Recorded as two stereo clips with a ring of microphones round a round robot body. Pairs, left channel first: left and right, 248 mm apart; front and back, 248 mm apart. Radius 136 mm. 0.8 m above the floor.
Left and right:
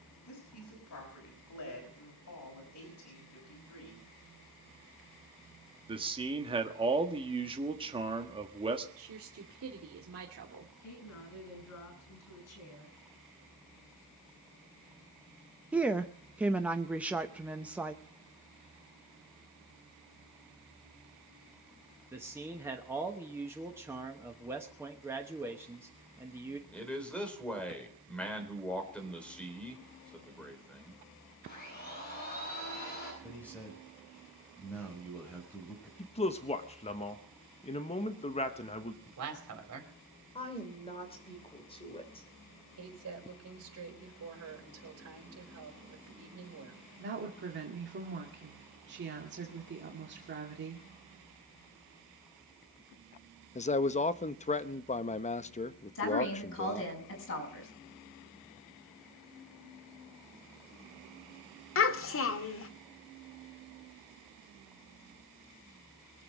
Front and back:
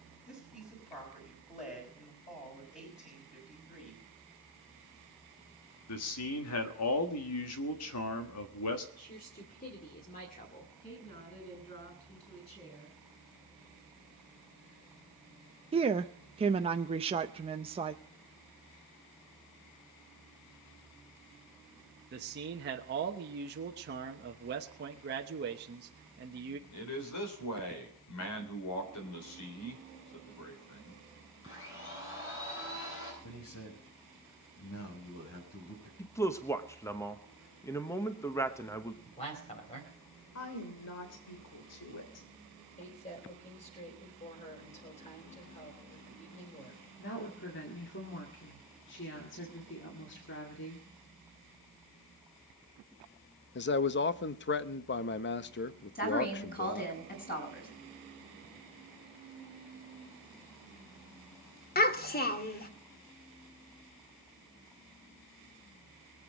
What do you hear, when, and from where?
0.3 s a woman speaking: 60° left, 5.5 m
5.9 s a man speaking: 20° right, 1.5 m
9.0 s a woman speaking: 60° right, 2 m
10.8 s a woman speaking: 70° left, 8 m
15.7 s a woman speaking: 165° right, 0.7 m
22.1 s a man speaking: 165° right, 1.0 m
26.7 s a man speaking: 5° left, 4 m
31.4 s a blender: 40° left, 9 m
33.2 s a man speaking: 5° left, 5.5 m
36.0 s a man speaking: 65° left, 1.1 m
39.0 s a man speaking: 70° right, 4.5 m
40.4 s a woman speaking: 20° left, 2.5 m
42.8 s a woman speaking: 65° right, 4.5 m
47.0 s a woman speaking: 45° right, 2 m
53.5 s a man speaking: 35° left, 0.6 m
56.0 s a woman speaking: 55° left, 6 m
61.8 s a child speaking: 55° left, 1.7 m